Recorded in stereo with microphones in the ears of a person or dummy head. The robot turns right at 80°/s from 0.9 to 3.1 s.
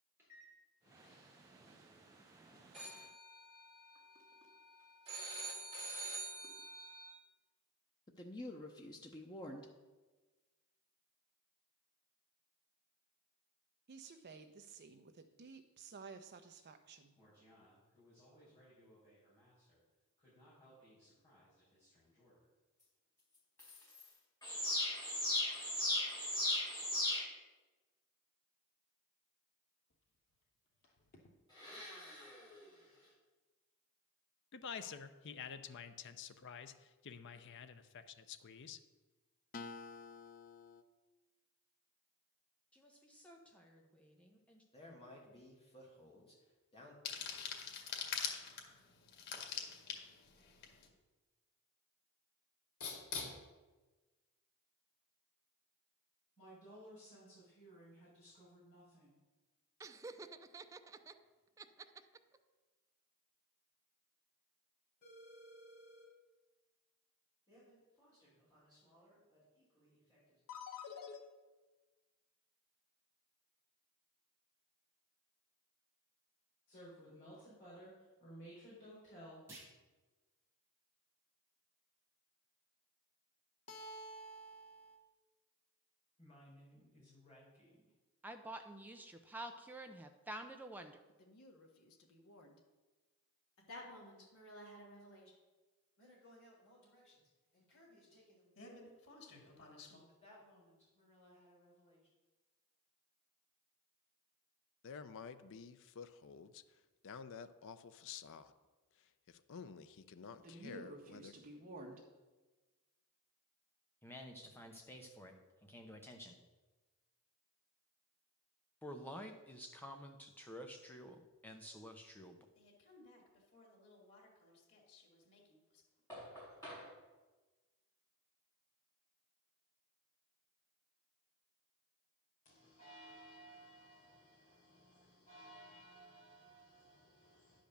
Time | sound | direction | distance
0.2 | a microwave | 15° right (ahead or behind) | 3.5 m
2.7 | a phone ringing | centre (ahead or behind) | 1.9 m
8.1 | a woman speaking | 20° left (ahead or behind) | 0.7 m
13.9 | a woman speaking | 50° right (ahead or behind) | 0.8 m
17.1 | a man speaking | 30° left (ahead or behind) | 6 m
22.8 | a dropped coin | 15° left (ahead or behind) | 4 m
24.4 | an alarm | 20° left (ahead or behind) | 3 m
29.9 | footsteps | 65° left (ahead or behind) | 2.5 m
31.5 | a blender | 20° left (ahead or behind) | 4.5 m
34.5 | a man speaking | 55° left (ahead or behind) | 0.7 m
39.5 | a guitar | 40° left (ahead or behind) | 0.6 m
42.7 | a woman speaking | 5° left (ahead or behind) | 1.4 m
44.7 | a man speaking | 25° left (ahead or behind) | 2 m
47.0 | crumpling | 55° left (ahead or behind) | 1.9 m
52.8 | writing | 70° left (ahead or behind) | 3.5 m
56.4 | a woman speaking | 35° left (ahead or behind) | 5.5 m
59.8 | laughter | 20° right (ahead or behind) | 0.5 m
65.0 | a phone ringing | 40° left (ahead or behind) | 4.5 m
67.5 | a man speaking | 20° left (ahead or behind) | 5 m
70.5 | a ringtone | 75° left (ahead or behind) | 1.0 m
76.7 | a woman speaking | 40° left (ahead or behind) | 4.5 m
79.5 | a clunk | 15° right (ahead or behind) | 1.8 m
83.7 | a guitar | 70° left (ahead or behind) | 1.4 m
86.2 | a woman speaking | 35° left (ahead or behind) | 4.5 m
88.2 | a woman speaking | 10° right (ahead or behind) | 0.6 m
91.1 | a woman speaking | 75° left (ahead or behind) | 1.3 m
93.6 | a woman speaking | 65° left (ahead or behind) | 3 m
96.0 | a man speaking | 60° left (ahead or behind) | 3.5 m
98.5 | a man speaking | 60° left (ahead or behind) | 3 m
100.1 | a woman speaking | 30° left (ahead or behind) | 3.5 m
104.8 | a man speaking | 65° left (ahead or behind) | 0.6 m
110.3 | a woman speaking | 40° right (ahead or behind) | 1.7 m
114.0 | a man speaking | 10° left (ahead or behind) | 1.1 m
118.8 | a man speaking | 10° left (ahead or behind) | 0.7 m
122.5 | a woman speaking | 55° left (ahead or behind) | 2.5 m
126.1 | knocking | 15° left (ahead or behind) | 5.5 m
132.4 | a bell | 35° left (ahead or behind) | 3.5 m